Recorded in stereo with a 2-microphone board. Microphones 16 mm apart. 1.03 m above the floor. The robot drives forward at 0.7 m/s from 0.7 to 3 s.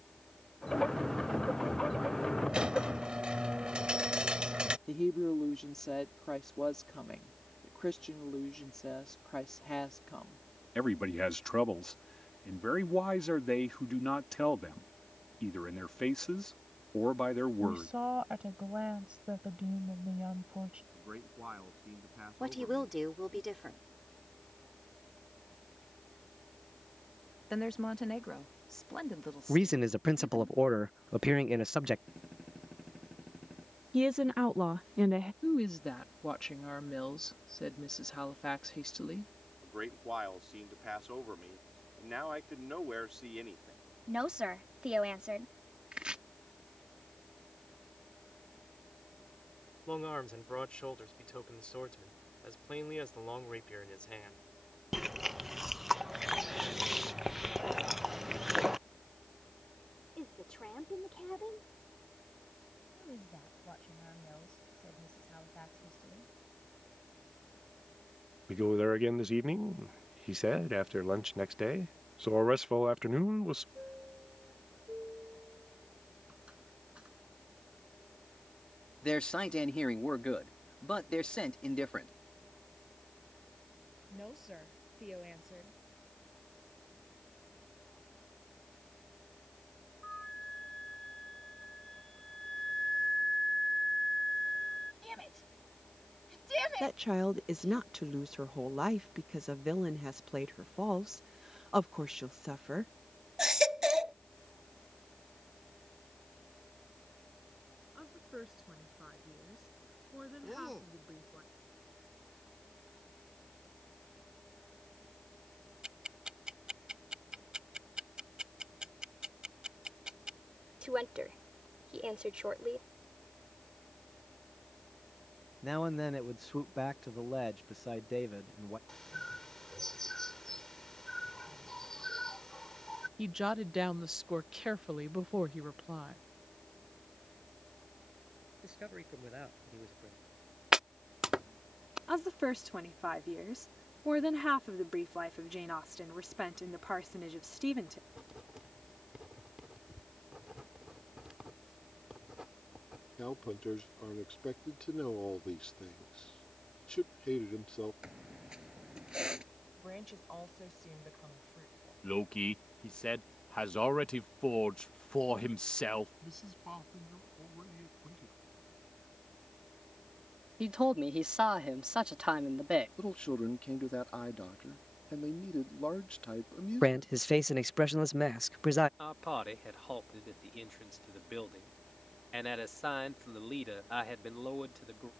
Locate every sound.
2.5 s a squeak: 70° right (ahead or behind); by 4.8 s 75° right (ahead or behind)
4.9 s a woman speaking: 30° left (ahead or behind)
10.8 s a man speaking: 20° left (ahead or behind)
17.6 s a woman speaking: 85° right
20.9 s a man speaking: 70° right (ahead or behind)
22.4 s a woman speaking: 15° right (ahead or behind)
27.5 s a woman speaking: 20° left (ahead or behind)
29.5 s a man speaking: 30° right (ahead or behind)
32.1 s a gunshot: 5° right (ahead or behind)
33.9 s a woman speaking: 45° right (ahead or behind)
35.4 s a woman speaking: 25° left (ahead or behind)
39.6 s a man speaking: 20° right (ahead or behind)
44.1 s a woman speaking: 65° right (ahead or behind)
45.9 s chopping: 70° right (ahead or behind)
49.9 s a man speaking: 80° left
54.9 s chewing: 20° right (ahead or behind)
60.2 s a woman speaking: 55° left (ahead or behind)
63.0 s a woman speaking: 85° left
68.5 s a man speaking: 35° right (ahead or behind)
73.8 s a chime: 85° right
79.0 s a man speaking: 60° left (ahead or behind)
84.1 s a woman speaking: 10° right (ahead or behind)
90.0 s a flute: 20° left (ahead or behind)
95.0 s a shout: 15° left (ahead or behind)
96.8 s a woman speaking: 15° right (ahead or behind)
103.4 s a baby crying: 25° right (ahead or behind)
108.0 s a woman speaking: 20° right (ahead or behind)
110.4 s a man speaking: 5° left (ahead or behind)
115.8 s ticking: 60° right (ahead or behind)
120.8 s a woman speaking: 80° right
125.6 s a man speaking: centre (ahead or behind)
128.9 s a bird: 20° left (ahead or behind)
133.2 s a woman speaking: 25° right (ahead or behind)
138.6 s a man speaking: 55° right (ahead or behind)
140.7 s chopping: 40° right (ahead or behind)
142.1 s a woman speaking: 20° right (ahead or behind)
148.1 s writing: 35° right (ahead or behind)
153.2 s a man speaking: 60° left (ahead or behind)
158.0 s a squeak: 55° right (ahead or behind)
159.8 s a woman speaking: 5° right (ahead or behind)
162.0 s a man speaking: 60° left (ahead or behind)
166.2 s a man speaking: 15° left (ahead or behind)
170.6 s a man speaking: 50° right (ahead or behind)
173.0 s a man speaking: 80° left
176.8 s a man speaking: 5° left (ahead or behind)
179.0 s a man speaking: 5° right (ahead or behind)